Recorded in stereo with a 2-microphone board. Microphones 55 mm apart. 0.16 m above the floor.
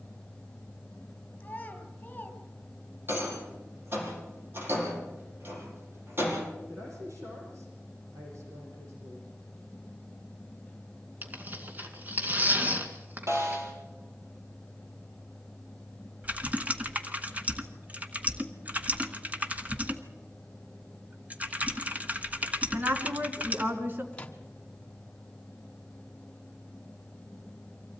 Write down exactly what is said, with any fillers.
Sharks? I exclaimed hastily. And afterwards, we all grew so...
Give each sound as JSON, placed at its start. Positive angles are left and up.
{"t": 1.4, "sound": "a child speaking", "side_deg": 25, "distance_m": 3.0}
{"t": 3.1, "sound": "a rattle", "side_deg": -45, "distance_m": 5.5}
{"t": 6.7, "sound": "a man speaking", "side_deg": -70, "distance_m": 9.5}
{"t": 11.2, "sound": "tearing paper", "side_deg": -35, "distance_m": 2.0}
{"t": 13.3, "sound": "a snare drum", "side_deg": -65, "distance_m": 4.5}
{"t": 16.2, "sound": "typing on a keyboard", "side_deg": -25, "distance_m": 1.2}
{"t": 22.7, "sound": "a woman speaking", "side_deg": -40, "distance_m": 1.9}
{"t": 24.1, "sound": "a microwave", "side_deg": 25, "distance_m": 1.2}